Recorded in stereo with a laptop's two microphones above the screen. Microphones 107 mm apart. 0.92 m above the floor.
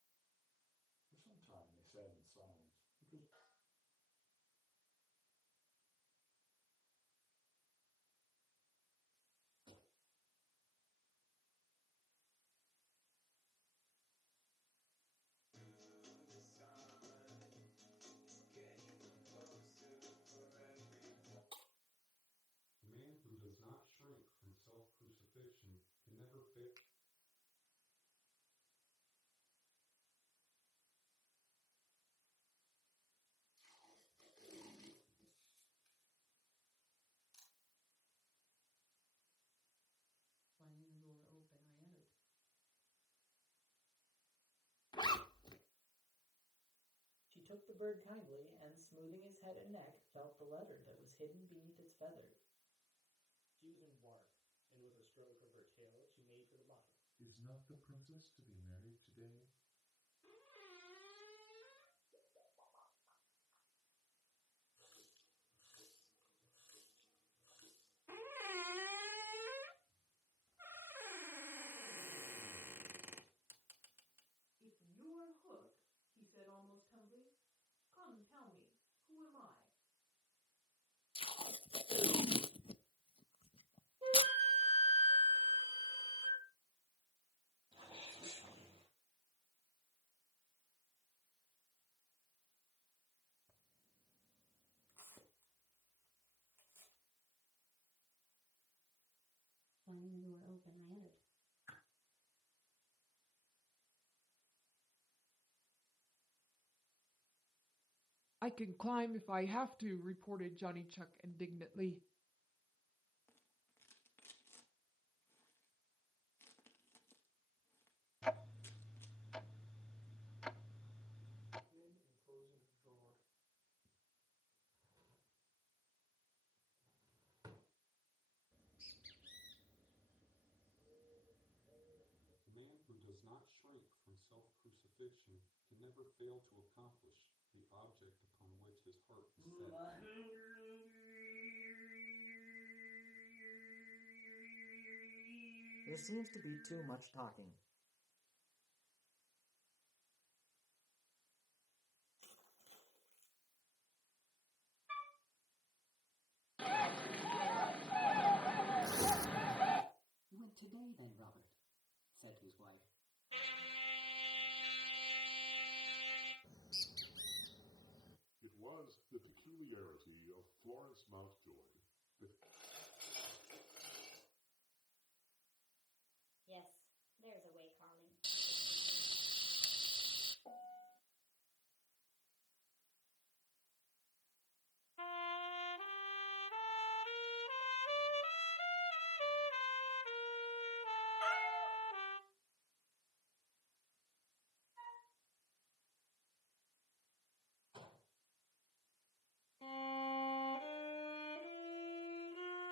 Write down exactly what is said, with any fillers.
For some time they sat in silence, because a man who does not shrink from self-crucifixion can never fit. Finding the door open, I entered. She took the bird kindly, and smoothing his head and neck, felt the letter that was hidden beneath its feathers. She was in bark, and with a stroke of her tail, she made for the bottom. Is not the princess to be married today? If you're Hook, he said almost humbly, come tell me, who am I? Finding the door open, I entered. I can climb if I have to, reported Johnny Chuck indignantly. In and closing the door. The man who does not shrink from self-crucifixion can never fail to accomplish the object upon which his heart is set. There seems to be too much talking. You went today then, Robert, said his wife. It was the peculiarity of Florence Mountjoy that... Yes, there's a way, Carling.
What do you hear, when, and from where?
1.1 s a man speaking: 30° right (ahead or behind), 7.5 m
3.3 s a snare drum: 5° left (ahead or behind), 8 m
9.7 s a pop: 45° right (ahead or behind), 6.5 m
15.5 s a guitar: 5° right (ahead or behind), 2 m
21.5 s breaking glass: 55° right (ahead or behind), 7.5 m
22.8 s a man speaking: 10° left (ahead or behind), 5.5 m
26.8 s a finger snap: 35° right (ahead or behind), 2 m
33.6 s tape being pulled: 5° left (ahead or behind), 7 m
35.3 s a camera shutter: 5° right (ahead or behind), 8 m
40.6 s a woman speaking: centre (ahead or behind), 3.5 m
44.9 s a zipper: 40° left (ahead or behind), 1.6 m
47.3 s a man speaking: 80° right, 4.5 m
53.6 s a man speaking: 80° right, 5 m
57.2 s a man speaking: 15° left (ahead or behind), 7.5 m
60.2 s a squeak: 15° left (ahead or behind), 3.5 m
62.1 s a pop: 5° right (ahead or behind), 6.5 m
64.8 s a running tap: 20° left (ahead or behind), 6.5 m
68.1 s a squeak: 20° right (ahead or behind), 0.8 m
74.6 s a woman speaking: 20° right (ahead or behind), 8 m
81.2 s tape being pulled: 60° left (ahead or behind), 0.5 m
84.0 s a flute: 65° right (ahead or behind), 3 m
87.7 s a sneeze: 35° right (ahead or behind), 6 m
93.5 s writing: 20° right (ahead or behind), 1.2 m
94.9 s tearing paper: 20° right (ahead or behind), 4 m
99.9 s a woman speaking: 80° right, 5 m
101.7 s a whoosh: 25° right (ahead or behind), 3 m
108.4 s a woman speaking: 10° right (ahead or behind), 0.7 m
113.3 s a rattle: 20° left (ahead or behind), 0.9 m
118.2 s ticking: 5° left (ahead or behind), 0.6 m
121.7 s a drawer: 40° right (ahead or behind), 1.4 m
128.5 s a bird: 10° right (ahead or behind), 5 m
132.5 s a man speaking: 55° right (ahead or behind), 7 m
139.4 s singing: centre (ahead or behind), 7 m
145.9 s a man speaking: 30° left (ahead or behind), 1.0 m
152.2 s crushing: 75° right (ahead or behind), 4.5 m
154.9 s a flute: 10° right (ahead or behind), 1.3 m
156.6 s a bird: 10° left (ahead or behind), 1.6 m
158.8 s tearing paper: 40° right (ahead or behind), 0.8 m
160.3 s a man speaking: 50° right (ahead or behind), 7 m
163.3 s a trumpet: 65° right (ahead or behind), 2 m
166.4 s a bird: 40° left (ahead or behind), 0.6 m
168.4 s a man speaking: 45° right (ahead or behind), 6 m
172.4 s dishes clattering: 15° left (ahead or behind), 4 m
176.5 s a woman speaking: 80° right, 3.5 m
178.2 s frying: 50° right (ahead or behind), 0.6 m
180.4 s a piano: 55° left (ahead or behind), 0.5 m
185.0 s a trumpet: 70° left (ahead or behind), 0.6 m
191.2 s a cat meowing: 10° left (ahead or behind), 5 m
194.8 s a flute: 20° right (ahead or behind), 7.5 m
197.7 s a gunshot: 55° right (ahead or behind), 6.5 m
199.6 s a violin: 60° left (ahead or behind), 1.6 m